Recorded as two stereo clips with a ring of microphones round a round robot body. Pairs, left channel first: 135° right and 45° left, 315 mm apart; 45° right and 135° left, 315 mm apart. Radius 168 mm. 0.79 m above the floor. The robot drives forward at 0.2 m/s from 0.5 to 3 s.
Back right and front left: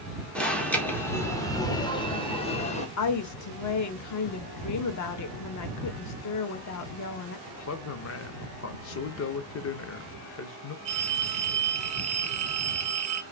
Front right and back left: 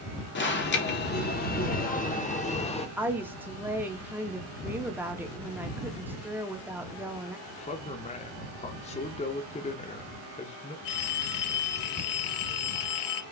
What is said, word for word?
I used to lay and kind of dream about it when I couldn't stir without yelling. Clever man, caught so delicate in air, has no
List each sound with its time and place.
0.3 s an alarm: 50° right, 1.3 m; by 2.9 s 95° right, 1.2 m
3.0 s a woman speaking: 140° right, 0.8 m
7.5 s a man speaking: 110° right, 0.6 m
10.8 s a phone ringing: 25° right, 0.7 m